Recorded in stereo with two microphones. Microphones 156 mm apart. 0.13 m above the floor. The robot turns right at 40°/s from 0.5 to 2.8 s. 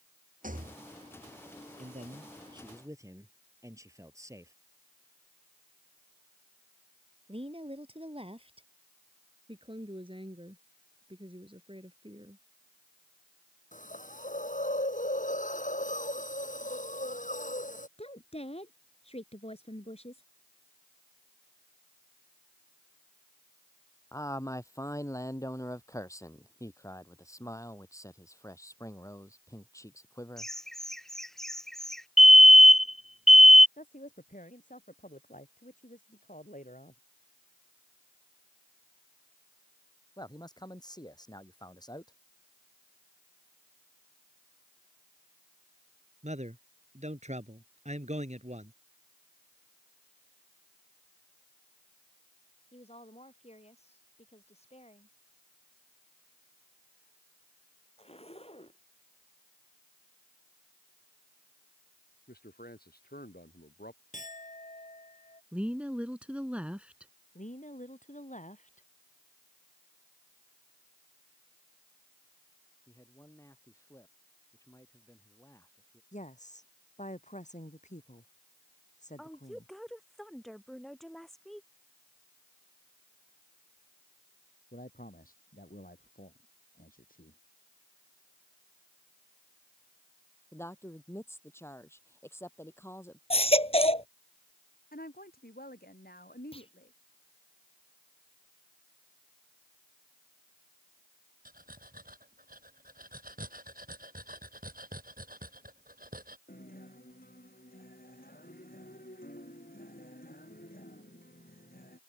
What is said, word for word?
And then she was with him, and she felt safe. Lean a little to the left. He clung to his anger because he was afraid of fear. Don't, Dad! Shrieked a voice from the bushes. Ah, my fine landowner of Curson, he cried with a smile which set his fresh spring rose pink cheeks a-quiver. Thus he was preparing himself for public life, to which he was to be called later on. Well, he must come and see us, now you found us out. Mother, don't trouble. I am going at once. He was all the more furious, because despairing. Mister Francis turned on him abruptly. Lean a little to the left. Lean a little to the left. He had one nasty slip, which might have been his last. If he... Yes, by oppressing the people, said the oh, Queen. Oh, you go to thunder, Bruno Gillespie. What I promise, that will I perform, answered she. The doctor admits the charge, except that he calls it... And I'm going to be well again now, immediately.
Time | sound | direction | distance
0.4 | a rattle | 60° right (ahead or behind) | ?
1.8 | a man speaking | 65° right | ?
7.3 | a woman speaking | 40° right (ahead or behind) | ?
9.5 | a woman speaking | 35° right (ahead or behind) | ?
13.7 | a hiss | 60° left (ahead or behind) | ?
18.0 | a woman speaking | 40° left (ahead or behind) | ?
24.1 | a man speaking | 20° left (ahead or behind) | ?
30.4 | laughter | centre (ahead or behind) | ?
32.2 | a fire alarm | centre (ahead or behind) | ?
33.8 | a woman speaking | 55° left (ahead or behind) | ?
40.2 | a man speaking | 25° left (ahead or behind) | ?
46.2 | a man speaking | 50° right (ahead or behind) | ?
52.7 | a woman speaking | 45° left (ahead or behind) | ?
58.0 | a zipper | 40° left (ahead or behind) | ?
62.3 | a man speaking | 85° left | ?
64.1 | a clink | 55° left (ahead or behind) | ?
65.5 | a woman speaking | 10° right (ahead or behind) | ?
67.3 | a woman speaking | 55° left (ahead or behind) | ?
72.9 | a man speaking | 20° left (ahead or behind) | ?
76.1 | a woman speaking | 50° left (ahead or behind) | ?
79.2 | a woman speaking | centre (ahead or behind) | ?
84.7 | a man speaking | 65° left (ahead or behind) | ?
90.5 | a woman speaking | 15° left (ahead or behind) | ?
93.3 | a baby crying | 40° left (ahead or behind) | ?
94.9 | a woman speaking | 80° left | ?
96.5 | a clunk | 35° left (ahead or behind) | ?
101.5 | breathing | 70° right (ahead or behind) | ?
106.5 | a guitar | 70° left (ahead or behind) | ?